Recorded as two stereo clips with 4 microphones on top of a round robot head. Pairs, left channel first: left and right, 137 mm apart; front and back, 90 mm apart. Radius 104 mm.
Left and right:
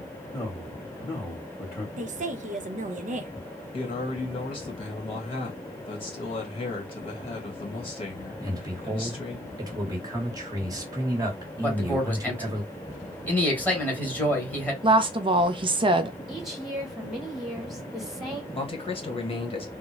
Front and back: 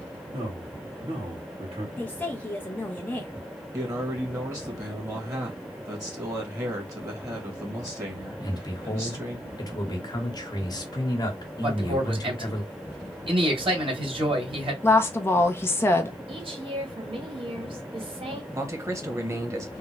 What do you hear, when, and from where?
0.3 s a man speaking: 165° left, 1.7 m
2.0 s a woman speaking: 70° right, 0.7 m
3.7 s a man speaking: 130° left, 1.6 m
8.4 s a man speaking: 30° right, 1.4 m
11.6 s a man speaking: 170° left, 2 m
14.8 s a woman speaking: 55° right, 0.6 m
16.3 s a woman speaking: 175° right, 1.5 m
18.5 s a man speaking: 125° left, 1.5 m